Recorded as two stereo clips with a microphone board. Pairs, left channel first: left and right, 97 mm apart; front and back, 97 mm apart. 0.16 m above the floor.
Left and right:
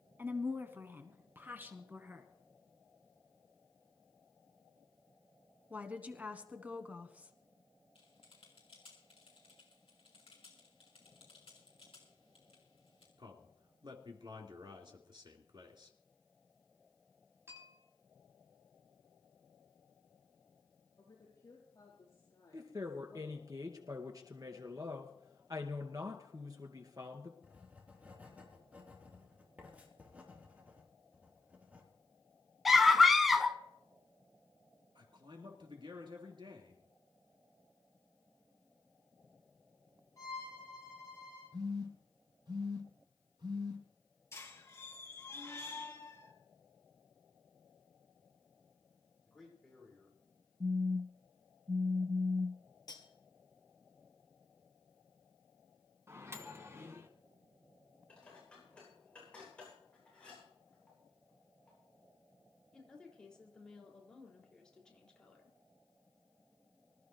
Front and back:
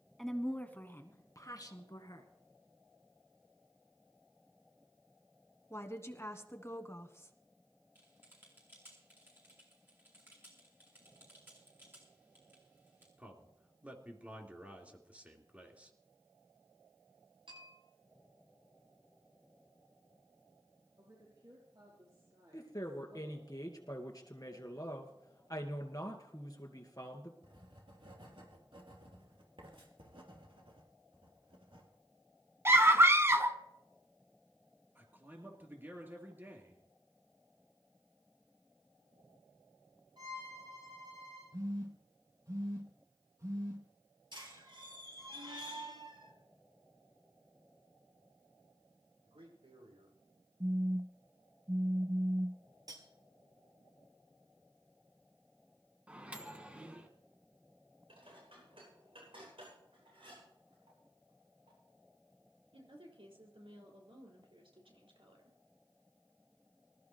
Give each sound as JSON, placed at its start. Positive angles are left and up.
{"t": 0.2, "sound": "a woman speaking", "azimuth_deg": -85, "distance_m": 1.1}
{"t": 5.7, "sound": "a woman speaking", "azimuth_deg": -30, "distance_m": 1.3}
{"t": 8.0, "sound": "typing on a keyboard", "azimuth_deg": 115, "distance_m": 3.5}
{"t": 13.2, "sound": "a man speaking", "azimuth_deg": -105, "distance_m": 3.0}
{"t": 17.5, "sound": "a bell", "azimuth_deg": -155, "distance_m": 9.5}
{"t": 21.0, "sound": "a woman speaking", "azimuth_deg": 140, "distance_m": 4.5}
{"t": 22.5, "sound": "a woman speaking", "azimuth_deg": -45, "distance_m": 2.5}
{"t": 27.4, "sound": "writing", "azimuth_deg": -165, "distance_m": 4.0}
{"t": 32.6, "sound": "a scream", "azimuth_deg": -175, "distance_m": 1.2}
{"t": 35.0, "sound": "a man speaking", "azimuth_deg": -115, "distance_m": 3.0}
{"t": 40.2, "sound": "a violin", "azimuth_deg": 140, "distance_m": 9.5}
{"t": 41.5, "sound": "a phone buzzing", "azimuth_deg": -125, "distance_m": 4.0}
{"t": 44.3, "sound": "a squeak", "azimuth_deg": 150, "distance_m": 2.0}
{"t": 49.2, "sound": "a man speaking", "azimuth_deg": 175, "distance_m": 7.0}
{"t": 50.6, "sound": "a phone buzzing", "azimuth_deg": -115, "distance_m": 0.7}
{"t": 52.9, "sound": "cutlery clinking", "azimuth_deg": 135, "distance_m": 2.0}
{"t": 56.1, "sound": "a microwave", "azimuth_deg": -115, "distance_m": 1.5}
{"t": 58.1, "sound": "dishes clattering", "azimuth_deg": 170, "distance_m": 10.0}
{"t": 62.7, "sound": "a woman speaking", "azimuth_deg": 170, "distance_m": 5.0}